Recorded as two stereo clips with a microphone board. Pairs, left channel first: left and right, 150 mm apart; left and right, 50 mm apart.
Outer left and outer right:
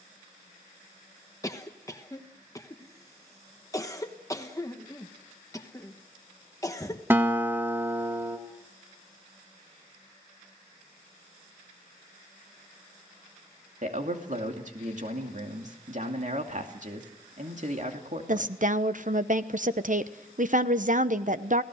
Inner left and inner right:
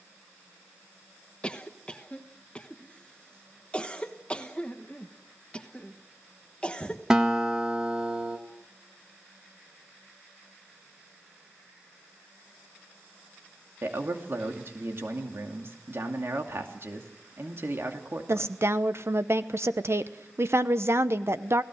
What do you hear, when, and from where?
1.4 s a cough: 20° left (ahead or behind), 1.1 m
7.1 s a guitar: 15° right (ahead or behind), 1.6 m
13.8 s a man speaking: 60° right (ahead or behind), 2.5 m
18.3 s a woman speaking: 60° right (ahead or behind), 0.9 m